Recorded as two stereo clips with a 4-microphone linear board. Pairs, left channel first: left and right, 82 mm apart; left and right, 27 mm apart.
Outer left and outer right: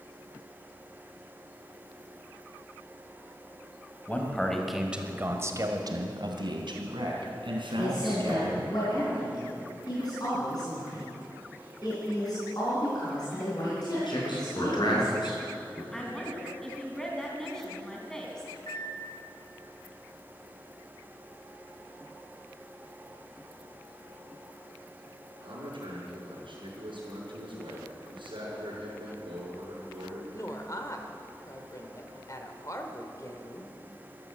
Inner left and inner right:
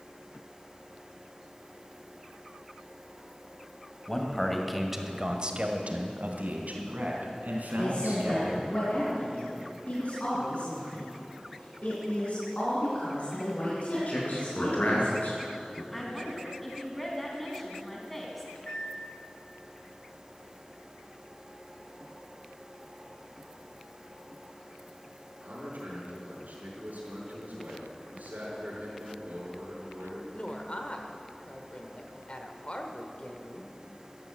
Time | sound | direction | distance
4.1 | a man speaking | 20° left (ahead or behind) | 2.5 m
7.8 | a woman speaking | 50° left (ahead or behind) | 4 m
14.1 | a man speaking | 65° left (ahead or behind) | 6 m
15.9 | a woman speaking | 5° left (ahead or behind) | 3.5 m
18.6 | a microwave | 55° left (ahead or behind) | 5.5 m
25.4 | a man speaking | 80° right | 6 m
30.3 | a woman speaking | 40° left (ahead or behind) | 1.6 m